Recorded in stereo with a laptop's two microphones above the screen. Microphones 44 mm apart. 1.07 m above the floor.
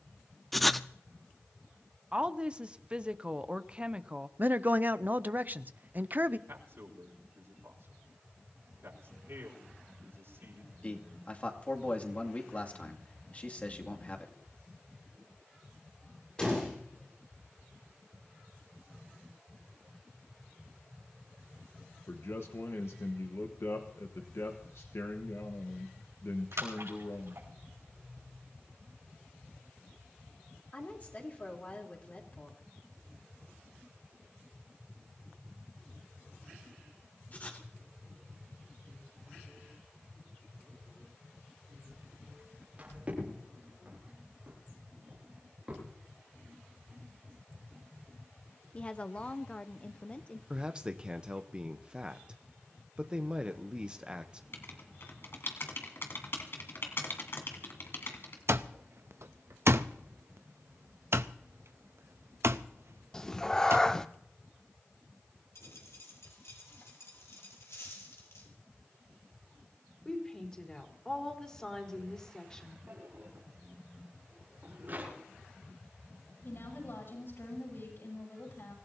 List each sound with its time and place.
0.5 s writing: 5° left (ahead or behind), 0.5 m
2.1 s a woman speaking: 25° right (ahead or behind), 0.6 m
4.4 s a man speaking: 45° right (ahead or behind), 0.6 m
6.5 s a man speaking: 70° right (ahead or behind), 4.5 m
10.8 s a man speaking: 30° left (ahead or behind), 2 m
16.4 s a door slam: 20° left (ahead or behind), 6.5 m
22.1 s a man speaking: 65° left (ahead or behind), 1.2 m
26.5 s a splash: 80° right, 5.5 m
30.7 s a woman speaking: 35° left (ahead or behind), 3.5 m
37.3 s writing: 35° left (ahead or behind), 3 m
41.9 s footsteps: 35° right (ahead or behind), 8 m; by 45.8 s 15° right (ahead or behind), 6.5 m
48.7 s a woman speaking: 25° left (ahead or behind), 0.6 m
50.5 s a man speaking: 25° right (ahead or behind), 0.8 m
54.5 s writing: 60° left (ahead or behind), 1.9 m
58.5 s an alarm clock: 65° right (ahead or behind), 0.5 m
63.1 s a cat meowing: 15° left (ahead or behind), 0.8 m
65.5 s a dropped coin: 75° left (ahead or behind), 5.5 m
70.0 s a woman speaking: 15° left (ahead or behind), 4 m
72.9 s a drawer: 40° right (ahead or behind), 6 m
76.4 s a woman speaking: 55° left (ahead or behind), 10 m